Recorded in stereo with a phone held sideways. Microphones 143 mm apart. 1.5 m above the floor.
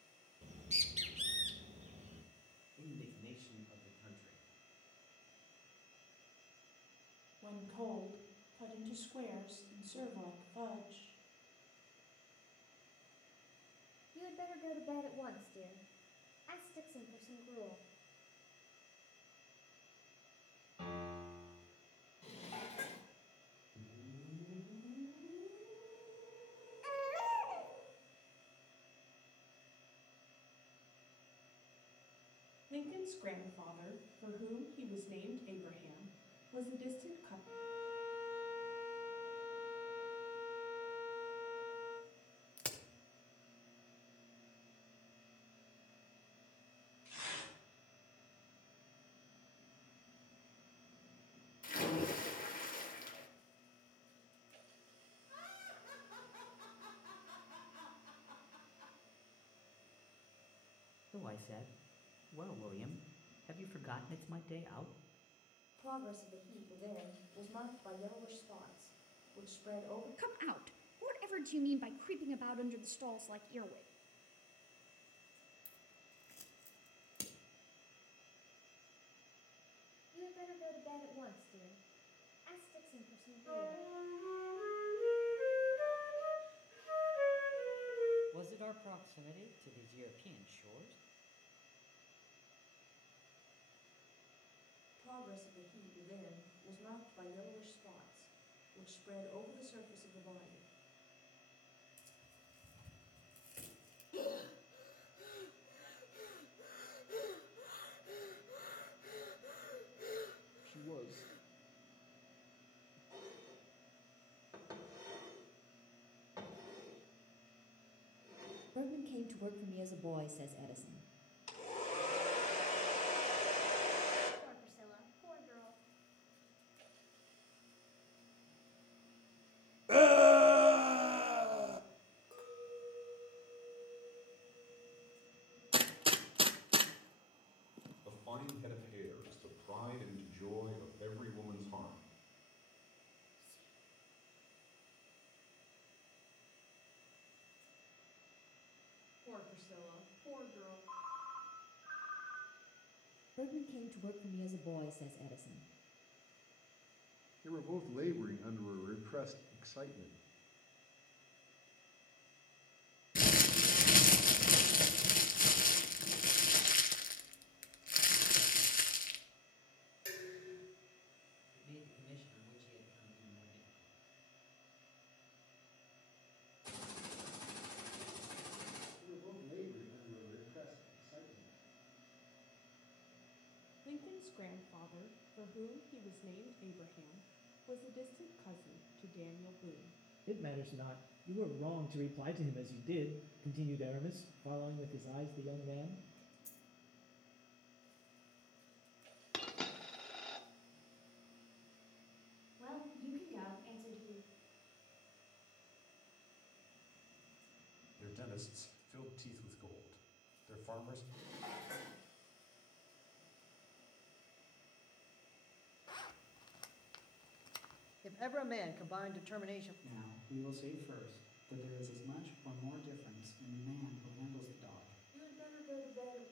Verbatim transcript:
Indignation of the country. When cold, cut into squares and serve like fudge. You had better go to bed at once, dear. Ask Dixon for some gruel. Lincoln's grandfather, for whom he was named Abraham, was a distant cousin. So I said, "Well, William, have you forgotten it's my day out?" Progress of the heat within was marked by yellowish spots, which spread over... Come out! Whatever do you mean by creeping about under the stalls like earwig? You had better go to bed at once, dear. Ask Dixon for some gruel. Was it our proximity to these European shores? Progress of the heat within was marked by yellowish spots, which spread over the surface of the body. She was. Bergman came to work for me as a boy, says Edison. Poor Priscilla, poor girl. A fine head of hair is the pride and joy of every woman's heart. Poor Priscilla, poor girl. Bergman came to work for me as a boy, says Edison. They were both laboring under a repressed excitement. It made the commission on which he had come even more difficult. Lincoln's grandfather, for whom he was named Abraham, was a distant cousin to Daniel Boone. It matters not. You were wrong to reply to him as you did, continued Aramis, following with his eyes the young man. Well, you can go, answered he. Their dentists filled teeth with gold. Their farmers... If ever a man combined determination... Now, we will say first that there is as much or more difference in the man who handles the dog. You had better go to bed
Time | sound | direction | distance
0.4 | a bird | 55° right (ahead or behind) | 0.9 m
2.8 | a man speaking | 25° right (ahead or behind) | 2.5 m
7.4 | a woman speaking | 45° right (ahead or behind) | 2.5 m
14.2 | a woman speaking | 25° left (ahead or behind) | 1.0 m
20.8 | a piano | 40° right (ahead or behind) | 4.5 m
22.2 | dishes clattering | 45° left (ahead or behind) | 1.0 m
23.8 | a whoosh | 45° right (ahead or behind) | 3.5 m
26.8 | a baby crying | centre (ahead or behind) | 2.5 m
32.7 | a woman speaking | 65° right (ahead or behind) | 2.5 m
37.5 | a violin | 15° right (ahead or behind) | 0.9 m
42.6 | a crack | 10° left (ahead or behind) | 1.0 m
47.0 | tearing paper | 15° right (ahead or behind) | 6 m
51.6 | a splash | 75° left (ahead or behind) | 1.5 m
55.3 | laughter | 80° right | 2.5 m
61.1 | a man speaking | 10° left (ahead or behind) | 1.0 m
65.8 | a woman speaking | 30° right (ahead or behind) | 3.5 m
70.2 | a woman speaking | 70° right (ahead or behind) | 0.5 m
75.7 | scissors | 20° left (ahead or behind) | 1.4 m
80.1 | a woman speaking | 15° left (ahead or behind) | 1.2 m
83.5 | a flute | 10° right (ahead or behind) | 5 m
88.3 | a man speaking | 50° right (ahead or behind) | 0.9 m
95.0 | a woman speaking | centre (ahead or behind) | 4 m
102.0 | tearing paper | 75° right (ahead or behind) | 2.5 m
104.1 | breathing | 85° left | 0.5 m
110.7 | a man speaking | 40° left (ahead or behind) | 0.8 m
113.1 | dishes clattering | 25° right (ahead or behind) | 2.5 m
118.8 | a woman speaking | 60° right (ahead or behind) | 1.1 m
121.5 | a hair dryer | 55° left (ahead or behind) | 2.5 m
124.4 | a woman speaking | 5° right (ahead or behind) | 2 m
129.9 | a shout | 40° right (ahead or behind) | 0.9 m
132.3 | a clink | 35° right (ahead or behind) | 1.5 m
135.7 | a gunshot | 40° right (ahead or behind) | 0.5 m
138.1 | a man speaking | 50° right (ahead or behind) | 2.5 m
143.4 | whispering | 30° right (ahead or behind) | 5 m
149.2 | a woman speaking | 5° right (ahead or behind) | 5 m
150.9 | a ringtone | centre (ahead or behind) | 2.5 m
153.4 | a woman speaking | 55° left (ahead or behind) | 0.8 m
157.4 | a man speaking | 20° right (ahead or behind) | 1.3 m
163.2 | crumpling | 75° left (ahead or behind) | 0.8 m
170.1 | dishes clattering | 35° right (ahead or behind) | 5 m
171.5 | a man speaking | 5° right (ahead or behind) | 4.5 m
176.6 | typing on a keyboard | 30° right (ahead or behind) | 4 m
179.0 | a man speaking | 35° right (ahead or behind) | 3 m
183.8 | a woman speaking | 35° left (ahead or behind) | 0.7 m
190.3 | a man speaking | 75° right (ahead or behind) | 0.7 m
196.4 | a dropped coin | 20° left (ahead or behind) | 1.0 m
199.3 | a dropped coin | 5° left (ahead or behind) | 1.1 m
202.6 | a woman speaking | 5° right (ahead or behind) | 3.5 m
208.0 | a man speaking | 20° left (ahead or behind) | 2 m
211.1 | dishes clattering | 25° right (ahead or behind) | 1.6 m
215.9 | a zipper | 30° left (ahead or behind) | 0.5 m
218.0 | a man speaking | 5° left (ahead or behind) | 1.0 m
219.8 | a man speaking | 50° right (ahead or behind) | 3.5 m
225.1 | a woman speaking | 15° right (ahead or behind) | 5.5 m